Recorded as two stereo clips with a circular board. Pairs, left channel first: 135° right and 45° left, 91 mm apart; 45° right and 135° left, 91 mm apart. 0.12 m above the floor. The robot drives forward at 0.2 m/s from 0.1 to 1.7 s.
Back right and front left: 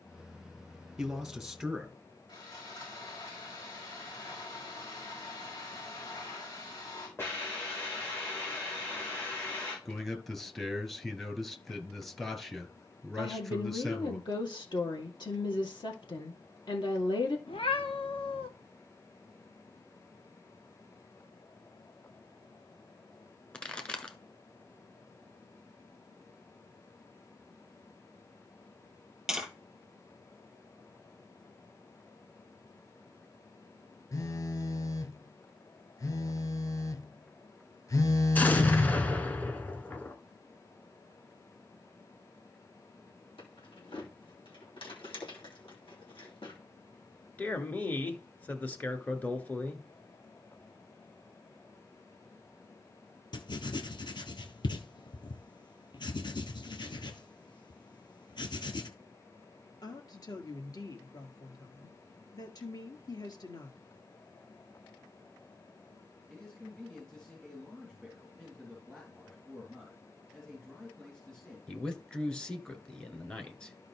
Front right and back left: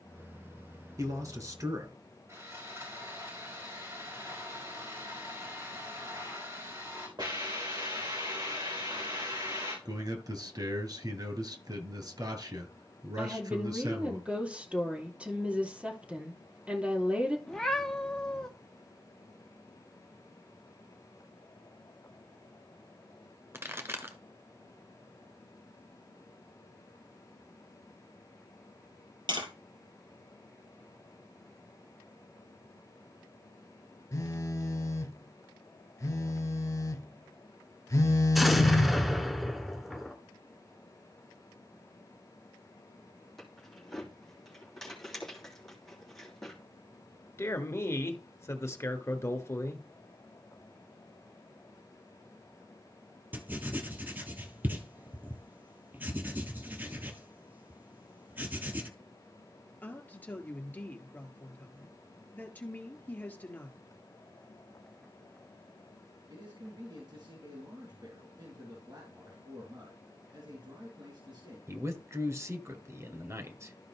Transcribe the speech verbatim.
He lost a stirrup. Going up the stairs, he noticed that Nastasia rushed from the sandal. I had been reading a ghost story to Missus Septon, and I laid it... Dear me, said the Scarecrow dolefully. I ought to tell you indeed, Ralph went on, that to me he has denied. It is convenient to sink a large barrel into the flat marsh or mud as a dry place to sit. He withdrew secretly in the night.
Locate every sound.
1.0 s a man speaking: 125° left, 2 m; by 1.9 s 130° left, 2 m
2.3 s sawing: 170° right, 5.5 m
7.2 s a hiss: 160° left, 4.5 m
9.8 s a man speaking: 135° left, 1.8 m
13.2 s a woman speaking: 150° right, 2.5 m
17.5 s a cat meowing: 130° right, 1.5 m
23.5 s a pop: 160° left, 1.2 m
29.3 s tapping: 130° left, 3 m
34.1 s a phone buzzing: 90° right, 0.6 m
38.4 s an explosion: 140° right, 1.0 m
43.4 s keys jangling: 130° right, 3 m
47.4 s a man speaking: 75° right, 1.5 m
53.3 s writing: 160° right, 1.4 m
59.8 s a woman speaking: 110° right, 1.9 m
66.3 s a man speaking: 140° left, 3 m
71.7 s a man speaking: 155° left, 1.6 m